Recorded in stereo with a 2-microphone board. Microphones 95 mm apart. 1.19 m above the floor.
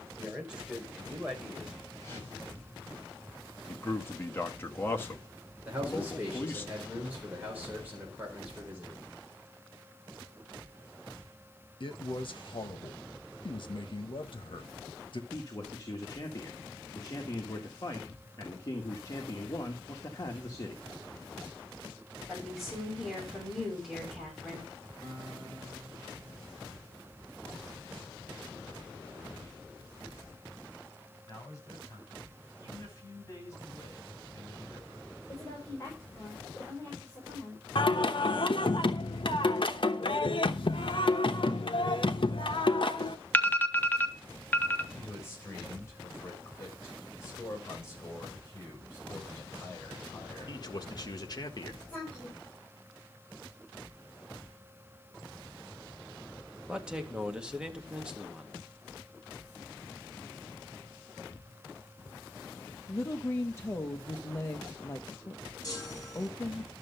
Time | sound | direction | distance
0.2 | a man speaking | 10° right (ahead or behind) | 4.5 m
1.9 | a whoosh | 30° left (ahead or behind) | 6.5 m
3.7 | a man speaking | 20° left (ahead or behind) | 1.5 m
5.7 | a man speaking | 20° right (ahead or behind) | 4 m
11.8 | a man speaking | 60° left (ahead or behind) | 1.5 m
15.3 | a man speaking | 35° left (ahead or behind) | 1.7 m
22.3 | a woman speaking | 5° right (ahead or behind) | 8 m
25.0 | a guitar | 20° left (ahead or behind) | 5.5 m
31.3 | a man speaking | 35° left (ahead or behind) | 9 m
35.3 | a woman speaking | 25° left (ahead or behind) | 5 m
37.8 | singing | 60° left (ahead or behind) | 1.1 m
43.3 | an alarm | 20° left (ahead or behind) | 1.0 m
44.9 | a man speaking | 25° left (ahead or behind) | 7 m
50.5 | a man speaking | 40° left (ahead or behind) | 1.6 m
51.9 | a woman speaking | 15° left (ahead or behind) | 6.5 m
56.7 | a man speaking | 10° right (ahead or behind) | 1.7 m
62.9 | a woman speaking | 25° left (ahead or behind) | 1.1 m
65.6 | a chime | 35° left (ahead or behind) | 10 m